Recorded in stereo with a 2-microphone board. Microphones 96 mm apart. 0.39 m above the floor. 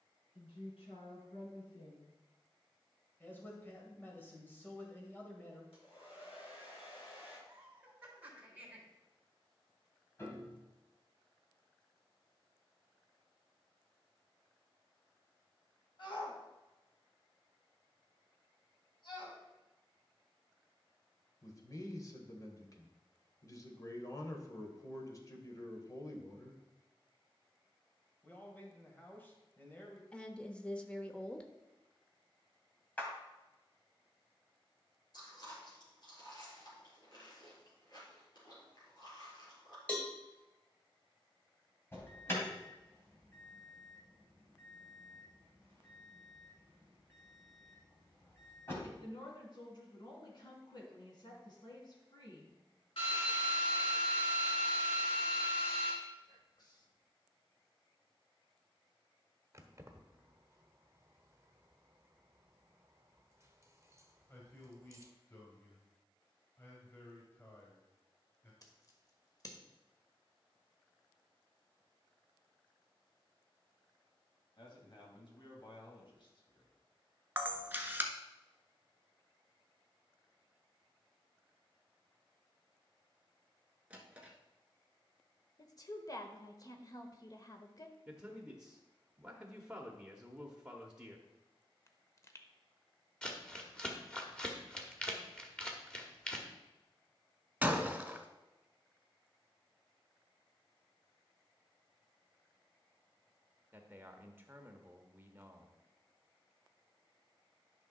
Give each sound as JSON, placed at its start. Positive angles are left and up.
{"t": 0.3, "sound": "a woman speaking", "side_deg": 75, "distance_m": 4.5}
{"t": 3.2, "sound": "a man speaking", "side_deg": 25, "distance_m": 2.5}
{"t": 5.7, "sound": "a hair dryer", "side_deg": 75, "distance_m": 5.0}
{"t": 7.5, "sound": "laughter", "side_deg": -15, "distance_m": 3.0}
{"t": 10.2, "sound": "a piano", "side_deg": 30, "distance_m": 2.0}
{"t": 16.0, "sound": "a shout", "side_deg": 55, "distance_m": 2.5}
{"t": 21.4, "sound": "a man speaking", "side_deg": 40, "distance_m": 1.6}
{"t": 28.2, "sound": "a man speaking", "side_deg": 20, "distance_m": 1.9}
{"t": 30.1, "sound": "a woman speaking", "side_deg": 10, "distance_m": 0.8}
{"t": 33.0, "sound": "a clap", "side_deg": 20, "distance_m": 2.0}
{"t": 35.1, "sound": "chewing", "side_deg": 50, "distance_m": 4.0}
{"t": 39.9, "sound": "a cowbell", "side_deg": 15, "distance_m": 1.5}
{"t": 41.9, "sound": "an alarm", "side_deg": 25, "distance_m": 3.0}
{"t": 48.8, "sound": "a woman speaking", "side_deg": 50, "distance_m": 3.0}
{"t": 53.0, "sound": "a drill", "side_deg": 75, "distance_m": 3.5}
{"t": 56.3, "sound": "whispering", "side_deg": 50, "distance_m": 1.9}
{"t": 59.5, "sound": "keys jangling", "side_deg": -30, "distance_m": 0.9}
{"t": 64.3, "sound": "a man speaking", "side_deg": 25, "distance_m": 2.0}
{"t": 68.6, "sound": "scissors", "side_deg": 40, "distance_m": 1.4}
{"t": 74.6, "sound": "a man speaking", "side_deg": 55, "distance_m": 2.5}
{"t": 77.4, "sound": "a camera shutter", "side_deg": -20, "distance_m": 1.0}
{"t": 83.9, "sound": "a drawer", "side_deg": -15, "distance_m": 1.5}
{"t": 85.6, "sound": "a woman speaking", "side_deg": 40, "distance_m": 1.0}
{"t": 88.1, "sound": "a man speaking", "side_deg": -10, "distance_m": 0.9}
{"t": 91.9, "sound": "a pop", "side_deg": 30, "distance_m": 0.8}
{"t": 93.2, "sound": "crumpling", "side_deg": 10, "distance_m": 1.3}
{"t": 97.6, "sound": "breaking glass", "side_deg": -15, "distance_m": 0.9}
{"t": 103.7, "sound": "a man speaking", "side_deg": -20, "distance_m": 1.0}